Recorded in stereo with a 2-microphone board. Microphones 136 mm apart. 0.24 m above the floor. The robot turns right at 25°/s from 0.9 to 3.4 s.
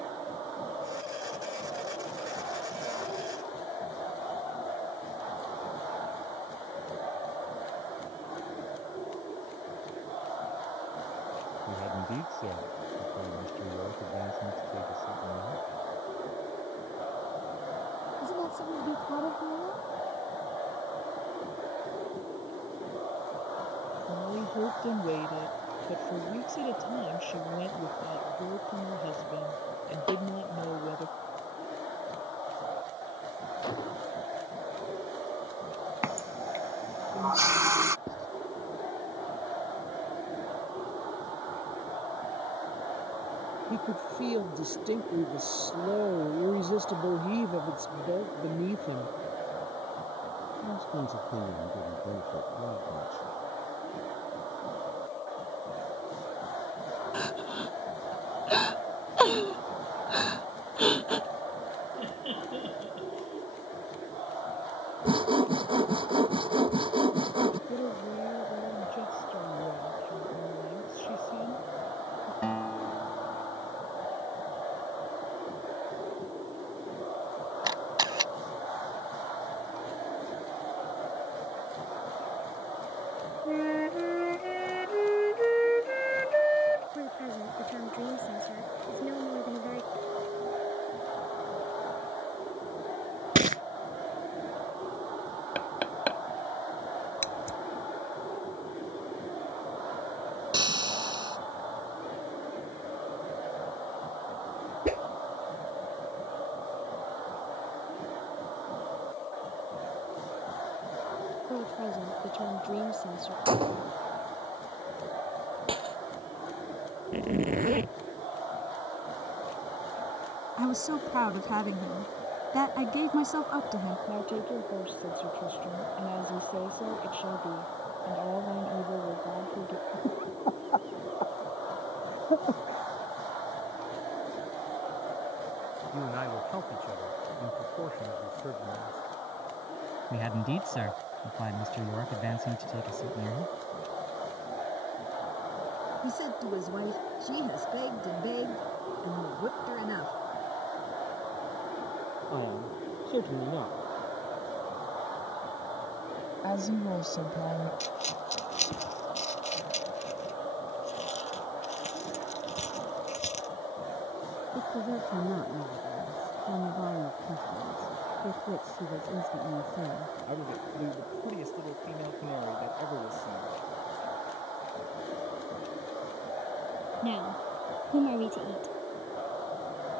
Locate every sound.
11.7 s a man speaking: 60° right (ahead or behind)
18.2 s a woman speaking: 20° left (ahead or behind)
24.1 s a woman speaking: 60° left (ahead or behind)
30.1 s a snare drum: 40° right (ahead or behind)
33.6 s a gunshot: 30° left (ahead or behind)
36.0 s a running tap: 20° right (ahead or behind)
38.1 s writing: 25° right (ahead or behind)
43.7 s a woman speaking: 45° right (ahead or behind)
50.6 s a man speaking: 50° left (ahead or behind)
57.1 s crying: 5° left (ahead or behind)
61.9 s laughter: 55° right (ahead or behind)
65.0 s sawing: 40° right (ahead or behind)
67.7 s a woman speaking: 75° left (ahead or behind)
72.4 s a guitar: 10° left (ahead or behind)
77.6 s a camera shutter: 30° right (ahead or behind)
83.5 s a flute: centre (ahead or behind)
87.0 s a woman speaking: 15° right (ahead or behind)
90.0 s a clink: 65° right (ahead or behind)
93.3 s crushing: 70° right (ahead or behind)
95.5 s knocking: 10° left (ahead or behind)
97.2 s scissors: 20° left (ahead or behind)
100.5 s frying: 35° right (ahead or behind)
104.8 s a whoosh: 75° right (ahead or behind)
111.5 s a woman speaking: 5° right (ahead or behind)
113.5 s a gunshot: 40° right (ahead or behind)
115.7 s breaking glass: 40° right (ahead or behind)
117.1 s a zipper: 85° right
120.6 s a woman speaking: 25° right (ahead or behind)
124.1 s a woman speaking: 10° right (ahead or behind)
129.9 s laughter: 45° left (ahead or behind)
135.9 s a man speaking: 20° right (ahead or behind)
140.1 s a man speaking: 5° left (ahead or behind)
146.0 s a woman speaking: 30° right (ahead or behind)
152.3 s a man speaking: 30° left (ahead or behind)
156.4 s a woman speaking: 30° left (ahead or behind)
157.8 s a dropped coin: 55° left (ahead or behind)
164.6 s a woman speaking: 20° right (ahead or behind)
170.3 s a man speaking: 55° right (ahead or behind)
177.0 s a woman speaking: 50° right (ahead or behind)